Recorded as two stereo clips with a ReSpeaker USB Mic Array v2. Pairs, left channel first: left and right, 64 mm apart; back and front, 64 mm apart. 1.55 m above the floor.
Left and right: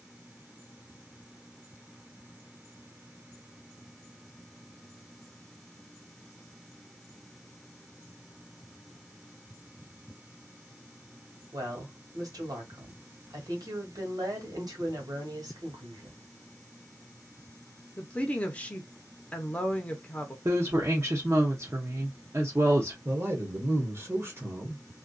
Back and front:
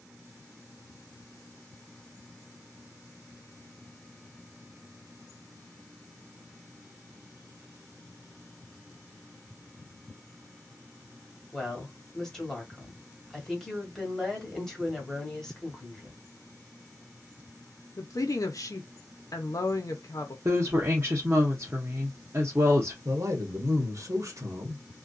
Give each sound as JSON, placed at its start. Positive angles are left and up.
{"t": 11.5, "sound": "a woman speaking", "azimuth_deg": -100, "distance_m": 1.3}
{"t": 18.0, "sound": "a woman speaking", "azimuth_deg": 155, "distance_m": 0.7}
{"t": 20.4, "sound": "a woman speaking", "azimuth_deg": -55, "distance_m": 0.7}
{"t": 23.1, "sound": "a man speaking", "azimuth_deg": -40, "distance_m": 0.9}